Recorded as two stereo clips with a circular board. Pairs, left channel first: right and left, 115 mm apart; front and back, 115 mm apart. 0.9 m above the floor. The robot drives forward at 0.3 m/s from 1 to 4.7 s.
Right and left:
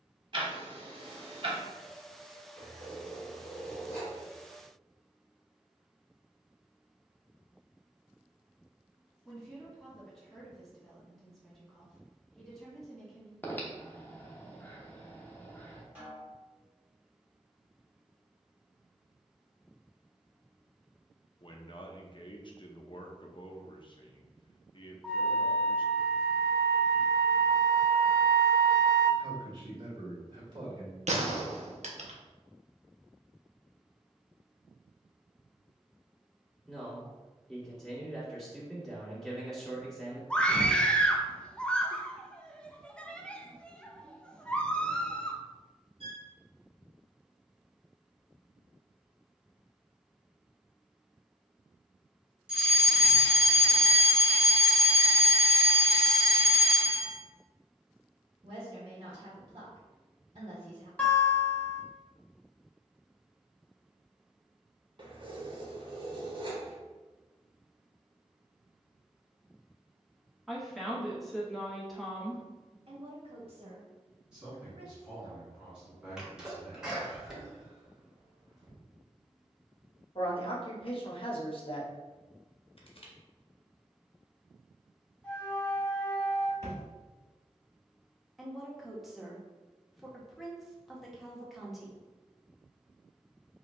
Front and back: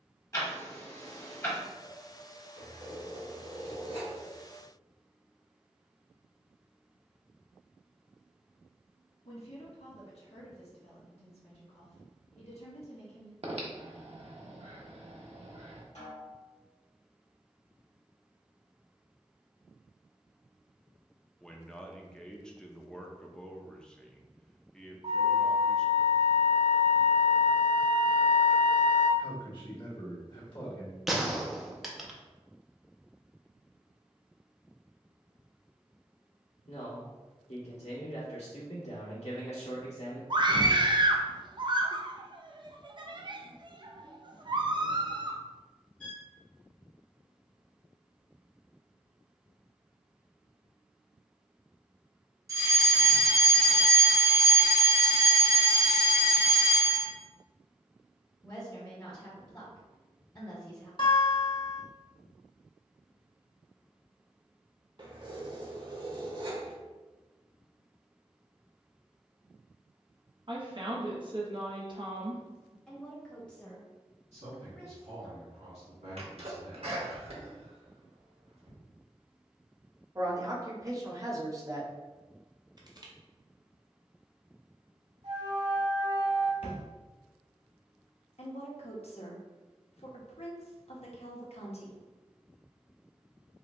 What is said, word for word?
When Fyodor Pavlovich heard of this development in Smerdyakov, he determined to make him... When not engaged in the work of overseeing, he had thrown off his coat. How could she ever have taught him? No, he continued after stooping down and giving a short examination. Wessner may not have the pluck, unless he's happy. I found it, said naughty Tom. And what a coat, sir. Something was falling across the back of its neck. Or on the occupational hazards that... And what a coat, sir, for a prince of the Cavalcanti.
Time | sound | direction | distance
0.3 | ticking | 55° left | 1.0 m
2.6 | keys jangling | 170° right | 2.0 m
9.2 | a woman speaking | straight ahead | 1.7 m
13.4 | breathing | 160° right | 0.8 m
15.9 | a snare drum | 10° left | 1.9 m
21.4 | a man speaking | 80° right | 0.5 m
25.0 | a flute | 170° right | 0.9 m
29.2 | a man speaking | 45° left | 1.8 m
31.1 | a gunshot | 95° left | 0.6 m
36.7 | a man speaking | straight ahead | 1.9 m
40.3 | a scream | 165° right | 0.5 m
46.0 | a violin | 80° left | 1.1 m
52.5 | a fire alarm | 165° left | 1.4 m
58.4 | a woman speaking | 55° left | 1.4 m
61.0 | a guitar | 15° right | 1.1 m
65.0 | keys jangling | 135° left | 0.9 m
70.5 | a woman speaking | straight behind | 1.0 m
72.9 | a woman speaking | 80° left | 1.3 m
74.3 | a man speaking | 170° left | 1.9 m
76.2 | a sneeze | 175° left | 1.5 m
80.2 | a man speaking | 120° right | 0.9 m
82.8 | crushing | 125° right | 0.7 m
85.2 | a flute | 170° right | 1.7 m
86.6 | a thud | 30° left | 1.7 m
88.4 | a woman speaking | straight ahead | 1.0 m